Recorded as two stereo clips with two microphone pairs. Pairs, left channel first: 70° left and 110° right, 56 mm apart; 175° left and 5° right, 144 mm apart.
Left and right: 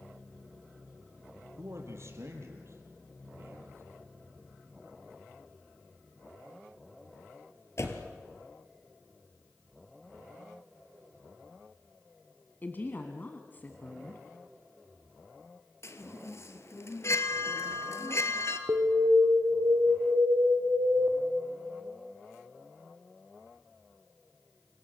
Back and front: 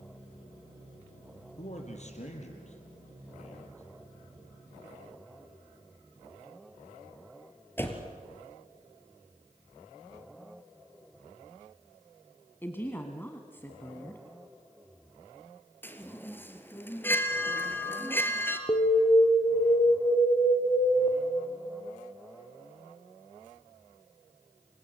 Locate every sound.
1.6 s a man speaking: 145° right, 5 m
7.8 s a door slam: 105° left, 3 m
12.6 s a woman speaking: 110° left, 1.8 m
15.8 s a chime: 105° left, 1.8 m
18.7 s an alarm: 125° right, 1.1 m